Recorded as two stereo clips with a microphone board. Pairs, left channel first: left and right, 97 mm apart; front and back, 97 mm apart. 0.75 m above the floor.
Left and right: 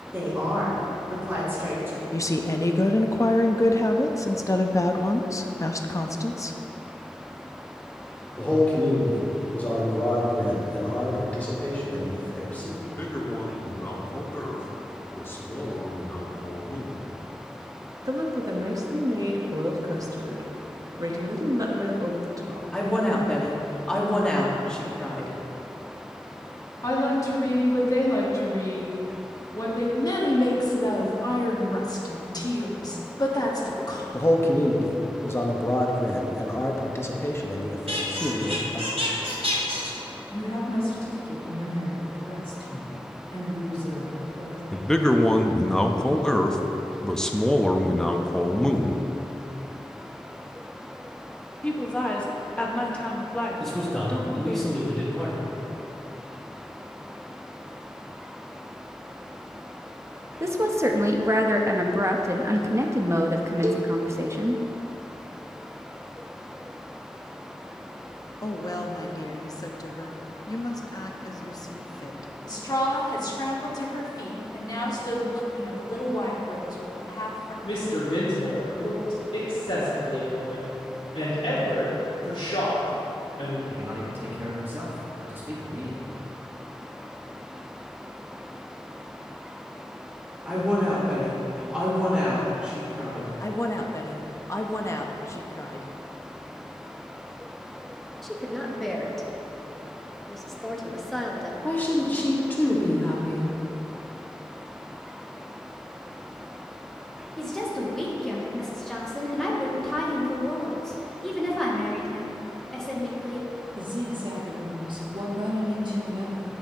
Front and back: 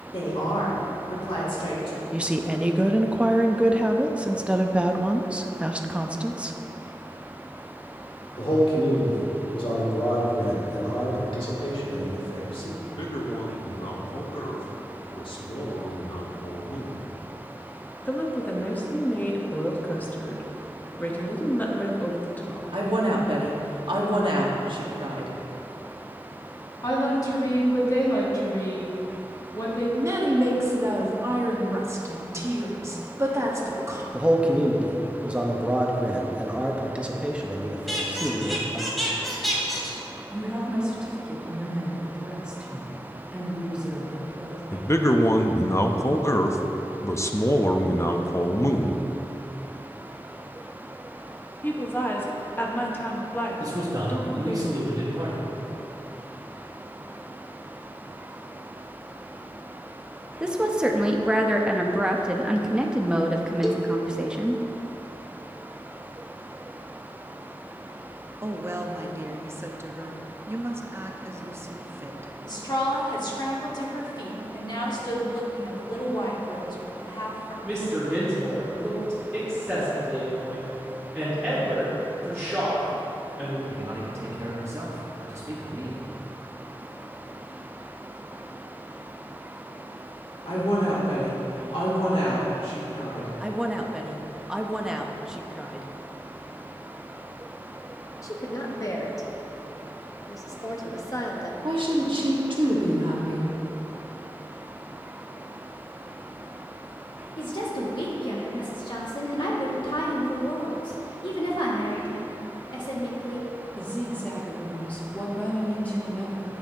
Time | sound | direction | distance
0.1 | a woman speaking | 25° right | 2.5 m
2.1 | a woman speaking | 110° left | 0.5 m
8.4 | a man speaking | 15° left | 2.5 m
12.8 | a man speaking | 25° left | 1.4 m
18.1 | a woman speaking | 65° right | 1.0 m
22.7 | a woman speaking | 170° left | 1.3 m
26.8 | a woman speaking | 40° left | 1.7 m
29.9 | a woman speaking | 125° left | 1.2 m
34.1 | a man speaking | 115° left | 0.8 m
37.9 | a squeak | 90° right | 1.4 m
40.3 | a woman speaking | 100° left | 3 m
44.7 | a man speaking | 10° left | 0.5 m
51.6 | a woman speaking | 25° left | 1.0 m
53.6 | a man speaking | 175° left | 1.2 m
60.4 | a woman speaking | 110° right | 0.6 m
63.6 | a cowbell | 95° right | 0.8 m
68.4 | a woman speaking | 125° left | 0.7 m
72.5 | a woman speaking | 40° left | 1.5 m
77.6 | a woman speaking | 85° left | 2.0 m
83.7 | a man speaking | 145° right | 1.0 m
90.5 | a woman speaking | 10° right | 2.5 m
93.4 | a woman speaking | 105° left | 0.7 m
98.2 | a woman speaking | straight ahead | 1.0 m
101.6 | a woman speaking | 160° left | 1.5 m
107.4 | a woman speaking | 5° left | 1.7 m
113.8 | a woman speaking | 70° right | 1.0 m